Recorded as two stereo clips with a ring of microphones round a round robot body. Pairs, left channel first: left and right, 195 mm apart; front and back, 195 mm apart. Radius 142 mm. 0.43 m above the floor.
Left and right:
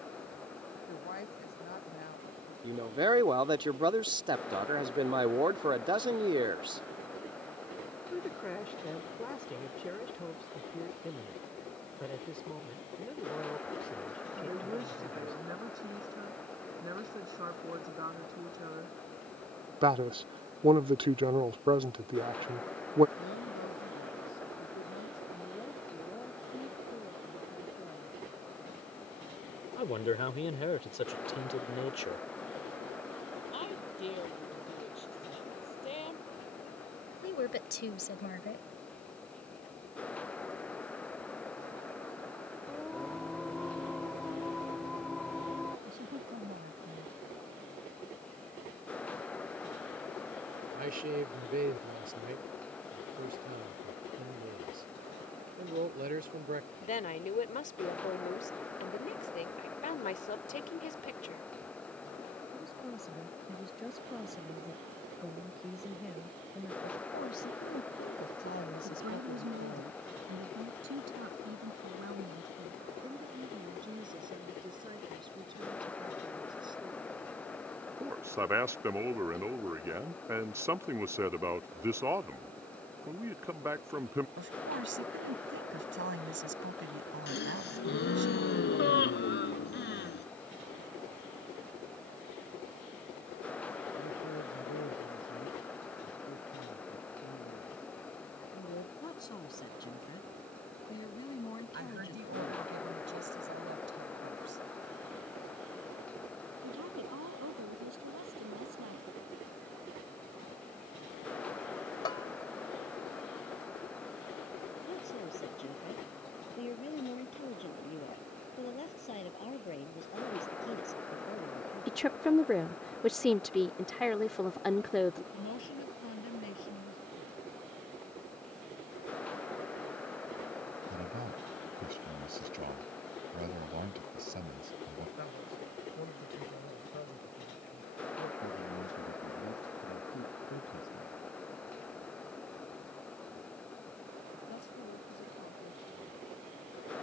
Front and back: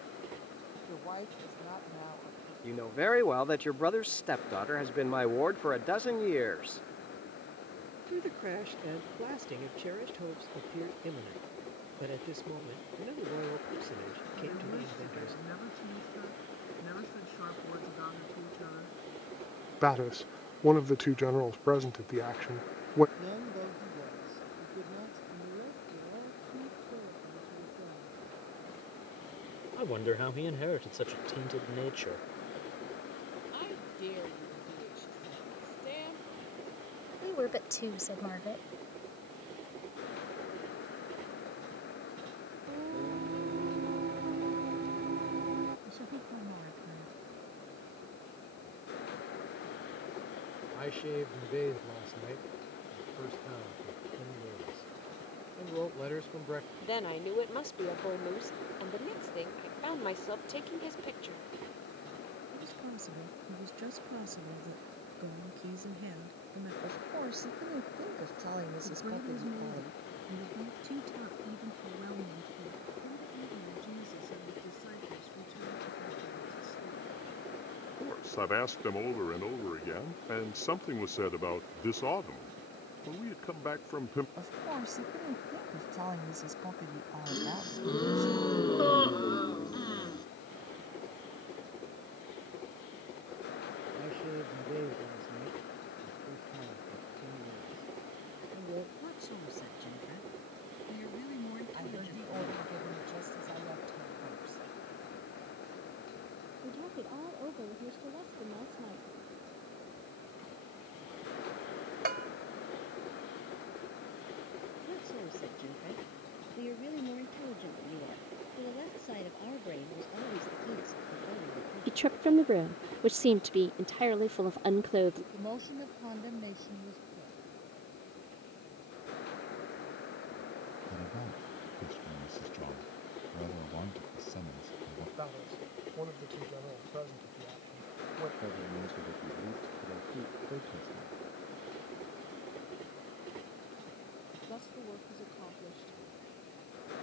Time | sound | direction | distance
0.9 | a woman speaking | 60° left | ?
2.6 | a man speaking | 75° right | ?
8.0 | a man speaking | 175° left | ?
14.4 | a woman speaking | 20° right | ?
19.8 | a man speaking | 90° right | ?
23.2 | a man speaking | 135° left | ?
25.3 | a woman speaking | 175° left | ?
29.8 | a man speaking | 40° left | ?
33.5 | a woman speaking | 35° left | ?
37.2 | a woman speaking | 75° left | ?
42.7 | singing | straight behind | ?
45.9 | a woman speaking | 145° right | ?
50.7 | a man speaking | 80° right | ?
56.8 | a woman speaking | 55° left | ?
62.5 | a woman speaking | straight behind | ?
66.8 | a woman speaking | 150° left | ?
68.8 | a woman speaking | 125° right | ?
73.0 | a woman speaking | 25° right | ?
78.0 | a man speaking | 40° right | ?
84.4 | a woman speaking | 105° right | ?
87.3 | a gasp | 65° left | ?
94.0 | a man speaking | 140° left | ?
99.0 | a woman speaking | 25° left | ?
101.7 | a woman speaking | 115° right | ?
106.6 | a woman speaking | 105° right | ?
112.0 | a bell | 160° left | ?
114.9 | a woman speaking | 40° left | ?
121.9 | a woman speaking | straight behind | ?
125.3 | a woman speaking | 110° left | ?
130.9 | a man speaking | 55° right | ?
135.2 | a man speaking | 120° left | ?
138.4 | a man speaking | 125° left | ?
144.5 | a woman speaking | 65° left | ?